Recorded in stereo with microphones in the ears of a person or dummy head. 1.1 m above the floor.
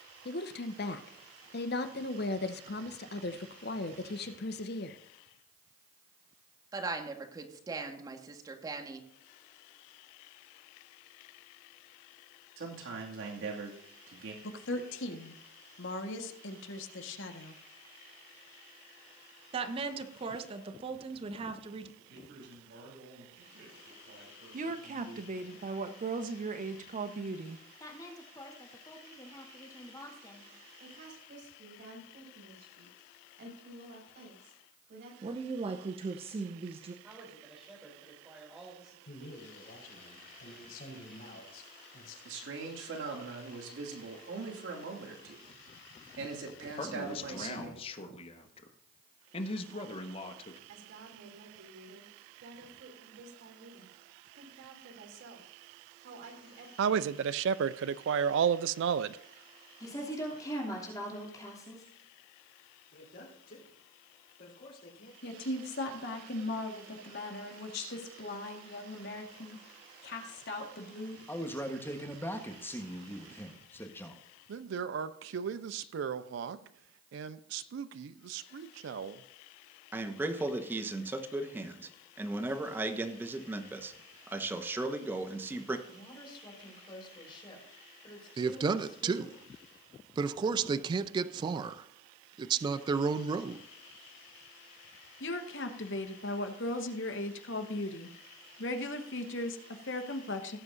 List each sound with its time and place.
0.2 s a woman speaking: 55° left (ahead or behind), 0.9 m
6.7 s a woman speaking: 25° right (ahead or behind), 1.7 m
12.6 s a man speaking: 65° right (ahead or behind), 2.5 m
14.4 s a woman speaking: 70° left (ahead or behind), 1.5 m
19.5 s a woman speaking: 30° right (ahead or behind), 1.1 m
22.0 s a man speaking: 70° right (ahead or behind), 6.5 m
24.5 s a woman speaking: 40° right (ahead or behind), 1.1 m
27.8 s a woman speaking: 20° left (ahead or behind), 2 m
30.8 s a woman speaking: 65° right (ahead or behind), 7.5 m
35.2 s a woman speaking: 25° right (ahead or behind), 0.7 m
37.0 s a man speaking: 10° right (ahead or behind), 3.5 m
39.0 s a man speaking: 55° left (ahead or behind), 5 m
42.2 s a man speaking: 60° right (ahead or behind), 2.5 m
46.8 s a man speaking: 35° left (ahead or behind), 1.4 m
50.7 s a woman speaking: 70° right (ahead or behind), 3 m
56.8 s a man speaking: 70° right (ahead or behind), 0.6 m
59.8 s a woman speaking: 20° left (ahead or behind), 3 m
62.9 s a man speaking: 60° left (ahead or behind), 4 m
65.2 s a woman speaking: 65° left (ahead or behind), 1.8 m
71.3 s a man speaking: 15° left (ahead or behind), 1.3 m
74.5 s a man speaking: 65° right (ahead or behind), 0.7 m
79.9 s a man speaking: 10° right (ahead or behind), 1.2 m
85.9 s a woman speaking: 30° left (ahead or behind), 5 m
88.4 s a man speaking: 25° right (ahead or behind), 0.6 m
95.2 s a woman speaking: 65° left (ahead or behind), 1.2 m